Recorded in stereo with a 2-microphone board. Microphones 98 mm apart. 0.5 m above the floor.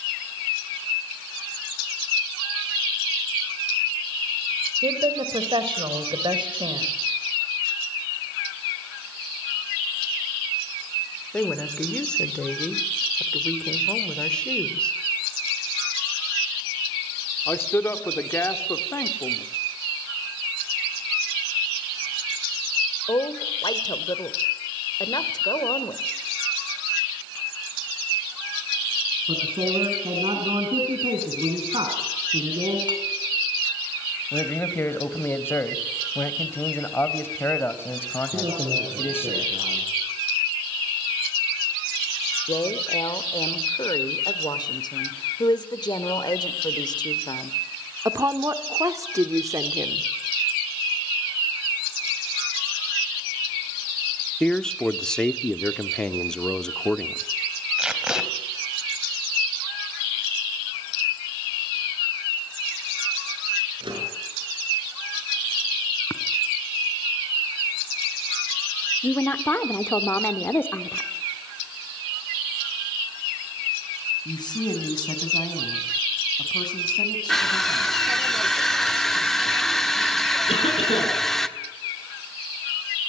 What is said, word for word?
Give them the professional with the best chance. They went after you, said Davy, after we came home with our shoes. I stood up with a gasp of thankfulness. Oh, quite a little. Enough to go on with. But the sailor had not gone fifty paces when he stopped, and again. When a dream appears openly absurd, when it contains an obvious paradox in its content, it is sure. J L M Curry of Washington, who is the general agent for these two funds. Upon what quest did you send him? Fears for the safety of their companions arose accordingly. You were not bad when I told Mom and the others all about it. You see in me such as I am, a person sentenced to die.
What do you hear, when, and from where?
4.8 s a woman speaking: 55° right (ahead or behind), 2.5 m
11.3 s a woman speaking: 10° left (ahead or behind), 1.7 m
17.5 s a man speaking: 25° left (ahead or behind), 1.6 m
23.1 s a woman speaking: 45° left (ahead or behind), 1.6 m
29.3 s a man speaking: 60° right (ahead or behind), 4.5 m
32.9 s a clink: 45° right (ahead or behind), 3.5 m
34.3 s a man speaking: 25° left (ahead or behind), 2 m
38.3 s a man speaking: 65° right (ahead or behind), 8.5 m
42.5 s a woman speaking: 45° left (ahead or behind), 1.5 m
48.0 s a woman speaking: 35° right (ahead or behind), 1.2 m
54.4 s a man speaking: 10° left (ahead or behind), 0.7 m
57.8 s tape being pulled: 10° right (ahead or behind), 1.8 m
63.8 s a microwave: 55° right (ahead or behind), 5.5 m
66.1 s tapping: 25° left (ahead or behind), 1.2 m
69.0 s a woman speaking: 20° left (ahead or behind), 1.1 m
74.2 s a woman speaking: 45° left (ahead or behind), 3.5 m
77.3 s crushing: 5° left (ahead or behind), 1.3 m
80.5 s a cough: 80° left, 8 m